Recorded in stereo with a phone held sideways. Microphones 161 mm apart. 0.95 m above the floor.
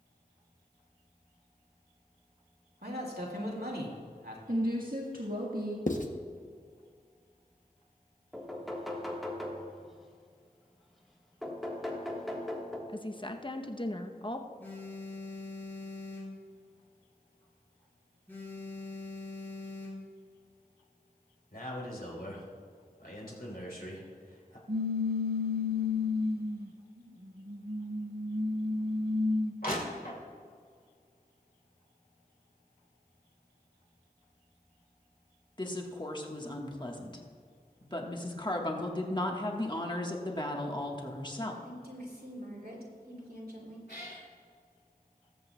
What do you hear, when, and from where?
2.8 s a man speaking: 85° right, 2 m
4.5 s a woman speaking: 65° right (ahead or behind), 1.6 m
5.9 s writing: 50° left (ahead or behind), 0.8 m
8.3 s knocking: centre (ahead or behind), 1.5 m
12.9 s a woman speaking: 30° left (ahead or behind), 0.8 m
14.6 s a phone buzzing: 10° left (ahead or behind), 3 m
21.5 s a man speaking: 70° left (ahead or behind), 3.5 m
24.7 s a pop: 80° right, 0.8 m
29.6 s crushing: 65° left (ahead or behind), 2.5 m
35.6 s a woman speaking: 30° left (ahead or behind), 1.3 m
41.6 s a woman speaking: 75° right (ahead or behind), 3 m
43.9 s a cat meowing: 80° left, 4 m